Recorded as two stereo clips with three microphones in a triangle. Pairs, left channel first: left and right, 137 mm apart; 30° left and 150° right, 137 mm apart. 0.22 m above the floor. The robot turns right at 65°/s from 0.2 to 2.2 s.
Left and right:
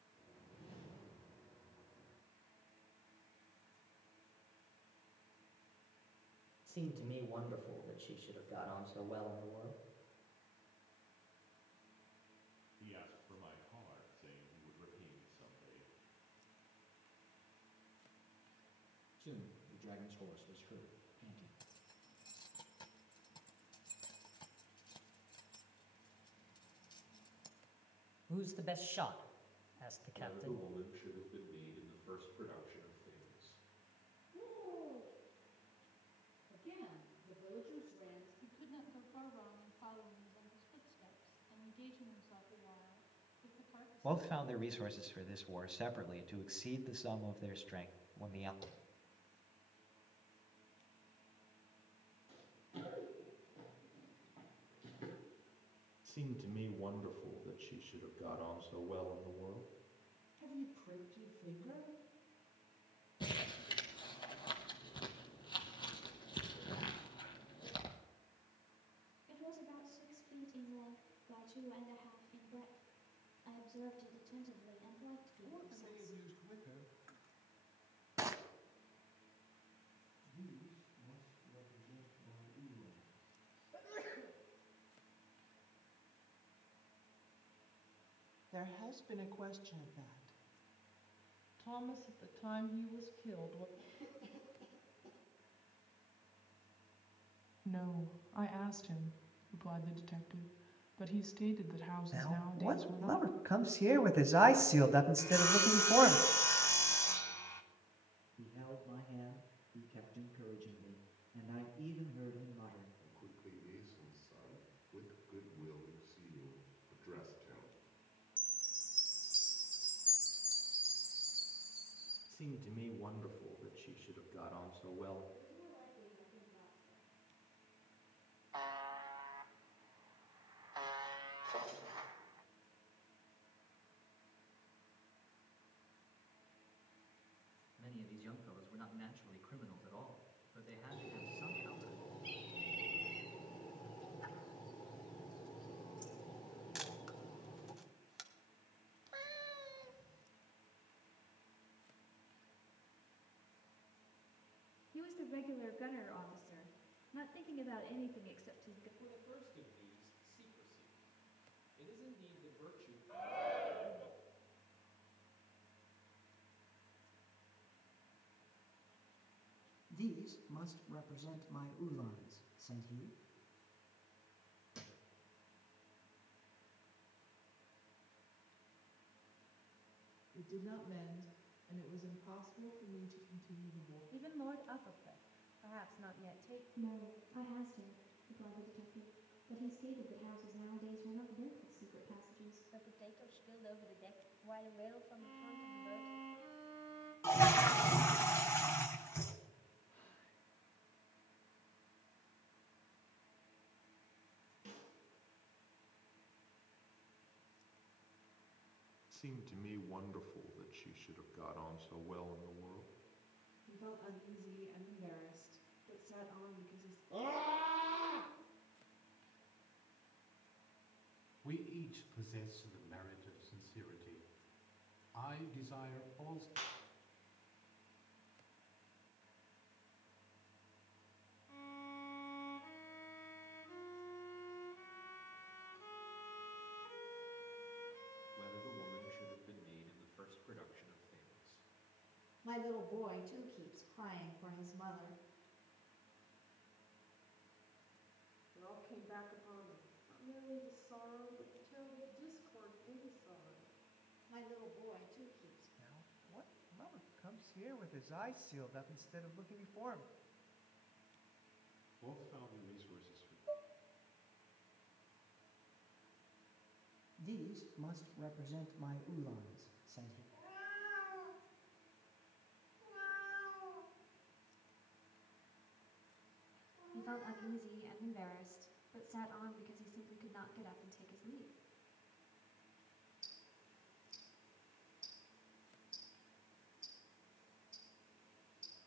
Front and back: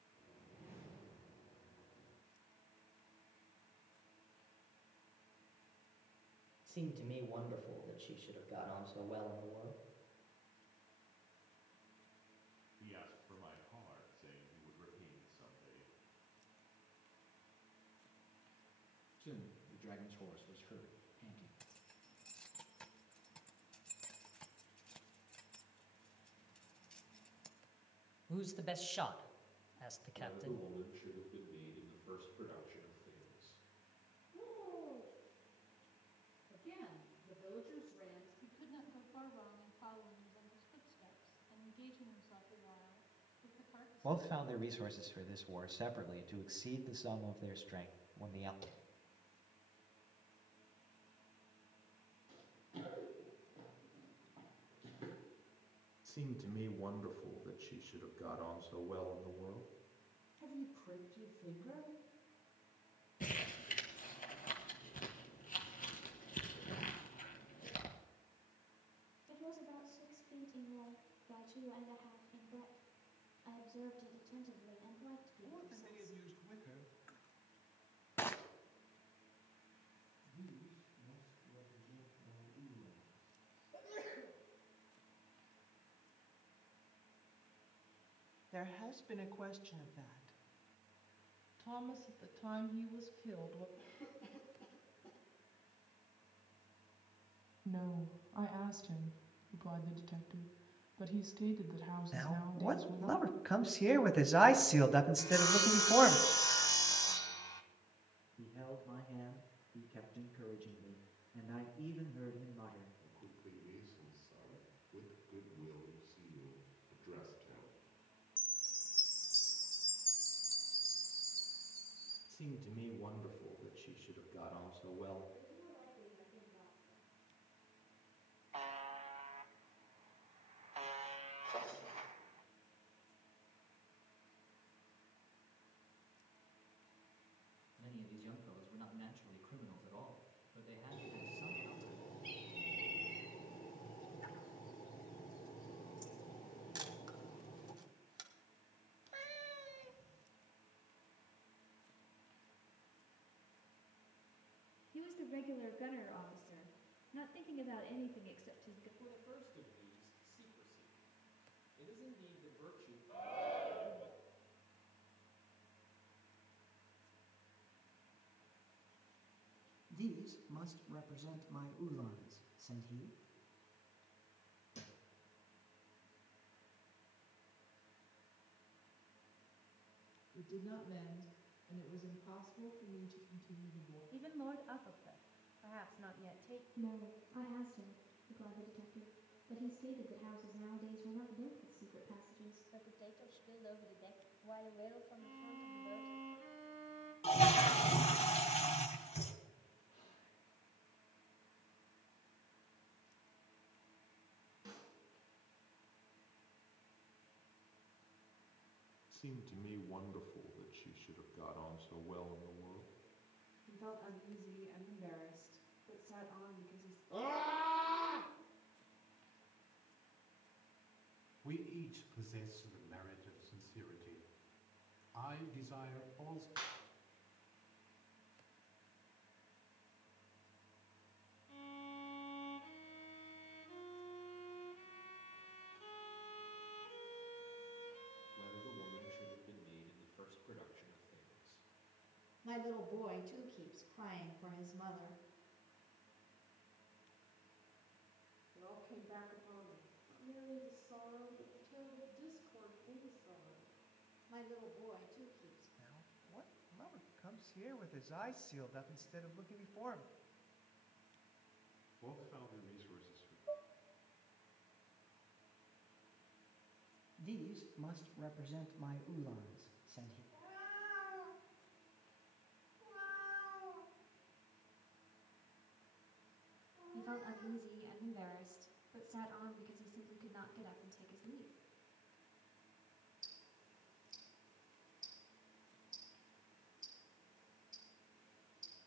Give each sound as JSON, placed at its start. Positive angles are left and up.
{"t": 0.3, "sound": "a whoosh", "azimuth_deg": 110, "distance_m": 4.5}
{"t": 6.7, "sound": "a man speaking", "azimuth_deg": -130, "distance_m": 4.0}
{"t": 12.8, "sound": "a man speaking", "azimuth_deg": -105, "distance_m": 1.7}
{"t": 19.2, "sound": "a man speaking", "azimuth_deg": -45, "distance_m": 5.5}
{"t": 21.6, "sound": "keys jangling", "azimuth_deg": 110, "distance_m": 0.8}
{"t": 28.3, "sound": "a man speaking", "azimuth_deg": -55, "distance_m": 0.9}
{"t": 30.2, "sound": "a man speaking", "azimuth_deg": -130, "distance_m": 7.0}
{"t": 34.3, "sound": "a woman speaking", "azimuth_deg": -55, "distance_m": 5.5}
{"t": 38.4, "sound": "a woman speaking", "azimuth_deg": 65, "distance_m": 2.0}
{"t": 44.0, "sound": "a man speaking", "azimuth_deg": -170, "distance_m": 1.2}
{"t": 48.6, "sound": "tapping", "azimuth_deg": 35, "distance_m": 3.0}
{"t": 52.3, "sound": "running footsteps", "azimuth_deg": -130, "distance_m": 6.5}
{"t": 56.0, "sound": "a man speaking", "azimuth_deg": -85, "distance_m": 2.5}
{"t": 60.4, "sound": "a woman speaking", "azimuth_deg": -80, "distance_m": 7.0}
{"t": 63.2, "sound": "crumpling", "azimuth_deg": 35, "distance_m": 1.3}
{"t": 69.3, "sound": "a woman speaking", "azimuth_deg": -95, "distance_m": 5.0}
{"t": 75.4, "sound": "a man speaking", "azimuth_deg": -65, "distance_m": 1.9}
{"t": 77.1, "sound": "crushing", "azimuth_deg": -35, "distance_m": 0.8}
{"t": 80.2, "sound": "a man speaking", "azimuth_deg": -165, "distance_m": 5.5}
{"t": 83.7, "sound": "a sneeze", "azimuth_deg": 15, "distance_m": 3.0}
{"t": 88.5, "sound": "a woman speaking", "azimuth_deg": -75, "distance_m": 1.2}
{"t": 91.6, "sound": "a woman speaking", "azimuth_deg": 150, "distance_m": 1.2}
{"t": 93.8, "sound": "a cough", "azimuth_deg": -50, "distance_m": 5.5}
{"t": 97.7, "sound": "a woman speaking", "azimuth_deg": 175, "distance_m": 1.4}
{"t": 102.1, "sound": "a man speaking", "azimuth_deg": -65, "distance_m": 1.3}
{"t": 105.2, "sound": "sawing", "azimuth_deg": 45, "distance_m": 0.9}
{"t": 108.4, "sound": "a man speaking", "azimuth_deg": -70, "distance_m": 8.0}
{"t": 113.0, "sound": "a man speaking", "azimuth_deg": -155, "distance_m": 4.5}
{"t": 118.4, "sound": "a chime", "azimuth_deg": -10, "distance_m": 2.5}
{"t": 122.3, "sound": "a man speaking", "azimuth_deg": 15, "distance_m": 2.5}
{"t": 125.3, "sound": "a woman speaking", "azimuth_deg": -115, "distance_m": 7.5}
{"t": 128.5, "sound": "a buzzer", "azimuth_deg": -140, "distance_m": 0.7}
{"t": 131.4, "sound": "a drawer", "azimuth_deg": -50, "distance_m": 7.0}
{"t": 137.8, "sound": "a man speaking", "azimuth_deg": -170, "distance_m": 3.5}
{"t": 140.9, "sound": "a bird", "azimuth_deg": 35, "distance_m": 3.0}
{"t": 146.8, "sound": "a camera shutter", "azimuth_deg": -175, "distance_m": 1.1}
{"t": 149.1, "sound": "a cat meowing", "azimuth_deg": -145, "distance_m": 0.6}
{"t": 154.9, "sound": "a woman speaking", "azimuth_deg": 30, "distance_m": 3.0}
{"t": 159.0, "sound": "a man speaking", "azimuth_deg": -105, "distance_m": 5.0}
{"t": 163.1, "sound": "a shout", "azimuth_deg": 5, "distance_m": 3.5}
{"t": 169.9, "sound": "a man speaking", "azimuth_deg": 155, "distance_m": 2.0}
{"t": 174.7, "sound": "a thud", "azimuth_deg": -5, "distance_m": 2.5}
{"t": 180.3, "sound": "a woman speaking", "azimuth_deg": -25, "distance_m": 3.0}
{"t": 184.1, "sound": "a woman speaking", "azimuth_deg": -105, "distance_m": 1.1}
{"t": 186.8, "sound": "a woman speaking", "azimuth_deg": -100, "distance_m": 2.0}
{"t": 192.7, "sound": "a woman speaking", "azimuth_deg": 20, "distance_m": 1.5}
{"t": 195.2, "sound": "a violin", "azimuth_deg": -125, "distance_m": 2.0}
{"t": 197.2, "sound": "a toilet flushing", "azimuth_deg": 25, "distance_m": 1.1}
{"t": 199.9, "sound": "whispering", "azimuth_deg": 15, "distance_m": 3.0}
{"t": 204.7, "sound": "a snare drum", "azimuth_deg": -90, "distance_m": 1.9}
{"t": 209.1, "sound": "a man speaking", "azimuth_deg": 0, "distance_m": 1.6}
{"t": 213.7, "sound": "a woman speaking", "azimuth_deg": -75, "distance_m": 4.5}
{"t": 217.1, "sound": "a scream", "azimuth_deg": -60, "distance_m": 7.5}
{"t": 221.4, "sound": "a man speaking", "azimuth_deg": 155, "distance_m": 2.0}
{"t": 226.6, "sound": "a clap", "azimuth_deg": -95, "distance_m": 2.5}
{"t": 231.5, "sound": "a violin", "azimuth_deg": 30, "distance_m": 1.0}
{"t": 238.4, "sound": "a man speaking", "azimuth_deg": 10, "distance_m": 3.0}
{"t": 242.4, "sound": "a woman speaking", "azimuth_deg": -135, "distance_m": 4.5}
{"t": 248.6, "sound": "a woman speaking", "azimuth_deg": -170, "distance_m": 2.5}
{"t": 254.3, "sound": "a woman speaking", "azimuth_deg": -95, "distance_m": 4.5}
{"t": 255.8, "sound": "a man speaking", "azimuth_deg": -35, "distance_m": 0.9}
{"t": 262.0, "sound": "a man speaking", "azimuth_deg": -45, "distance_m": 3.0}
{"t": 263.5, "sound": "dishes clattering", "azimuth_deg": -45, "distance_m": 1.1}
{"t": 267.2, "sound": "a man speaking", "azimuth_deg": -85, "distance_m": 1.4}
{"t": 270.3, "sound": "a cat meowing", "azimuth_deg": -95, "distance_m": 7.5}
{"t": 276.9, "sound": "a woman speaking", "azimuth_deg": 165, "distance_m": 2.0}
{"t": 283.2, "sound": "ticking", "azimuth_deg": -155, "distance_m": 4.5}